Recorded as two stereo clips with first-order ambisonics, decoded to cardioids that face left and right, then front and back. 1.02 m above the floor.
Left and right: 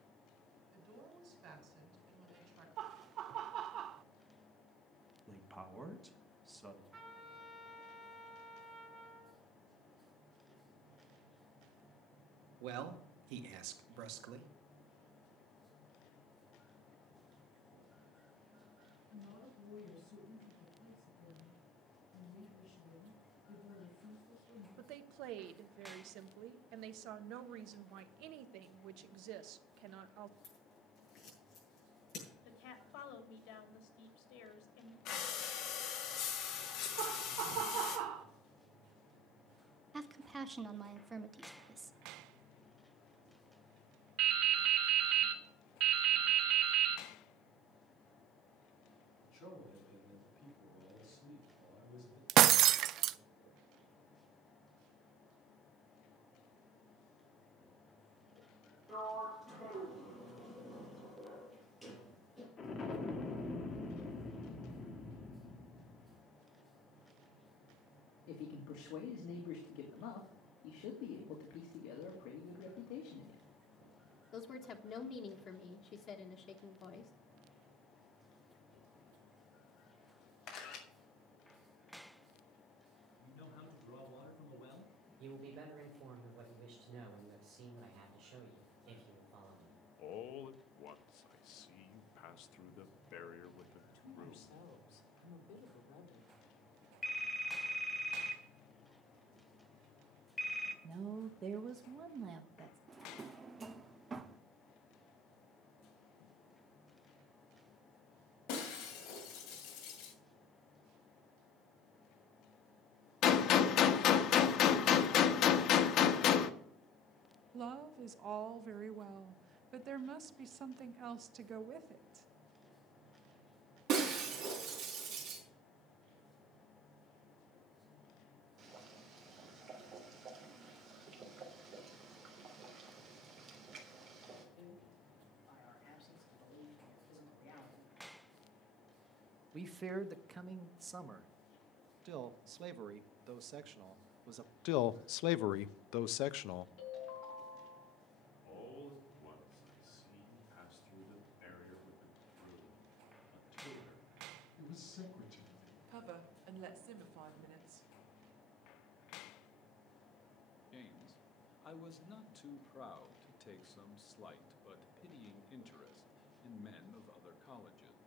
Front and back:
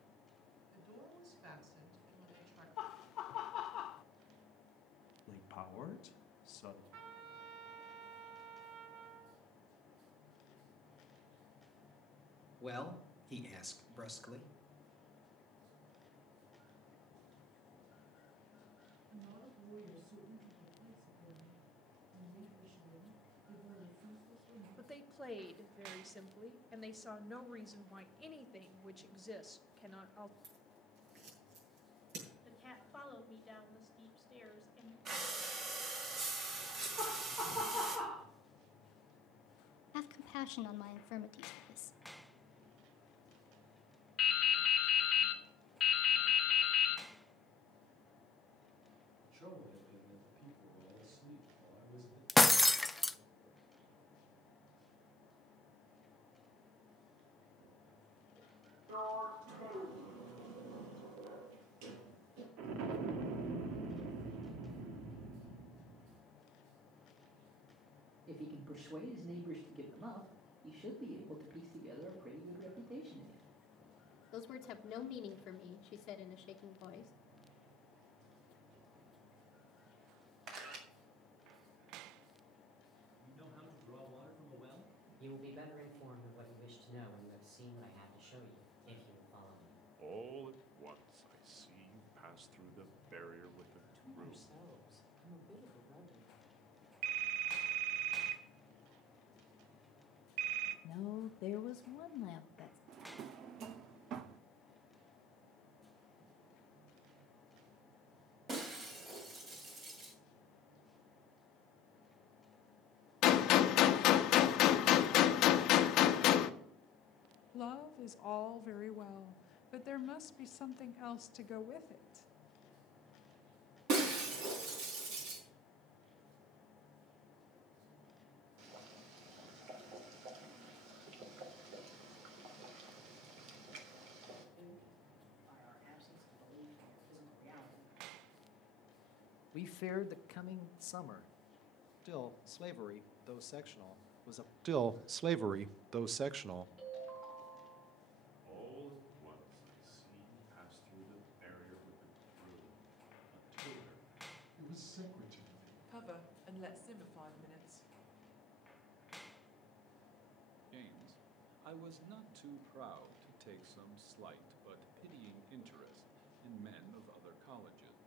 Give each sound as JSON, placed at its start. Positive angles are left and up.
{"t": 0.7, "sound": "a woman speaking", "azimuth_deg": -135, "distance_m": 4.5}
{"t": 2.8, "sound": "laughter", "azimuth_deg": -40, "distance_m": 0.6}
{"t": 5.3, "sound": "a man speaking", "azimuth_deg": -5, "distance_m": 1.5}
{"t": 6.9, "sound": "a trumpet", "azimuth_deg": -165, "distance_m": 4.0}
{"t": 12.6, "sound": "a man speaking", "azimuth_deg": -90, "distance_m": 1.6}
{"t": 19.1, "sound": "a woman speaking", "azimuth_deg": 140, "distance_m": 8.5}
{"t": 24.8, "sound": "a woman speaking", "azimuth_deg": -90, "distance_m": 1.1}
{"t": 30.4, "sound": "scissors", "azimuth_deg": 145, "distance_m": 8.0}
{"t": 32.5, "sound": "a woman speaking", "azimuth_deg": 85, "distance_m": 2.5}
{"t": 35.0, "sound": "breathing", "azimuth_deg": 125, "distance_m": 2.5}
{"t": 37.0, "sound": "laughter", "azimuth_deg": -95, "distance_m": 1.4}
{"t": 39.9, "sound": "a woman speaking", "azimuth_deg": -15, "distance_m": 0.9}
{"t": 44.2, "sound": "dripping", "azimuth_deg": -60, "distance_m": 1.4}
{"t": 49.2, "sound": "a man speaking", "azimuth_deg": 140, "distance_m": 9.0}
{"t": 52.3, "sound": "breaking glass", "azimuth_deg": -85, "distance_m": 0.5}
{"t": 58.9, "sound": "a sliding door", "azimuth_deg": 180, "distance_m": 6.0}
{"t": 62.6, "sound": "an explosion", "azimuth_deg": 155, "distance_m": 1.8}
{"t": 68.3, "sound": "a man speaking", "azimuth_deg": 110, "distance_m": 2.5}
{"t": 74.3, "sound": "a woman speaking", "azimuth_deg": 40, "distance_m": 1.1}
{"t": 80.5, "sound": "a camera shutter", "azimuth_deg": 135, "distance_m": 2.5}
{"t": 83.2, "sound": "a man speaking", "azimuth_deg": 95, "distance_m": 6.0}
{"t": 85.2, "sound": "a man speaking", "azimuth_deg": -125, "distance_m": 4.0}
{"t": 90.0, "sound": "a man speaking", "azimuth_deg": 120, "distance_m": 1.1}
{"t": 93.9, "sound": "a woman speaking", "azimuth_deg": 95, "distance_m": 3.0}
{"t": 97.0, "sound": "a phone ringing", "azimuth_deg": 170, "distance_m": 2.0}
{"t": 100.8, "sound": "a woman speaking", "azimuth_deg": -30, "distance_m": 0.8}
{"t": 102.9, "sound": "a drawer", "azimuth_deg": -155, "distance_m": 0.6}
{"t": 108.5, "sound": "breaking glass", "azimuth_deg": 115, "distance_m": 3.0}
{"t": 113.2, "sound": "a gunshot", "azimuth_deg": 45, "distance_m": 0.9}
{"t": 117.5, "sound": "a woman speaking", "azimuth_deg": -40, "distance_m": 0.9}
{"t": 123.9, "sound": "breaking glass", "azimuth_deg": -140, "distance_m": 4.5}
{"t": 128.6, "sound": "boiling", "azimuth_deg": -150, "distance_m": 3.0}
{"t": 134.6, "sound": "a man speaking", "azimuth_deg": 135, "distance_m": 7.5}
{"t": 139.5, "sound": "a man speaking", "azimuth_deg": -15, "distance_m": 0.8}
{"t": 142.1, "sound": "a man speaking", "azimuth_deg": -40, "distance_m": 0.8}
{"t": 144.7, "sound": "a man speaking", "azimuth_deg": 115, "distance_m": 0.5}
{"t": 146.8, "sound": "a ringtone", "azimuth_deg": 120, "distance_m": 6.0}
{"t": 148.4, "sound": "a man speaking", "azimuth_deg": 130, "distance_m": 6.0}
{"t": 154.6, "sound": "a man speaking", "azimuth_deg": 145, "distance_m": 8.0}
{"t": 155.9, "sound": "a woman speaking", "azimuth_deg": -90, "distance_m": 1.9}
{"t": 160.7, "sound": "a man speaking", "azimuth_deg": 155, "distance_m": 1.2}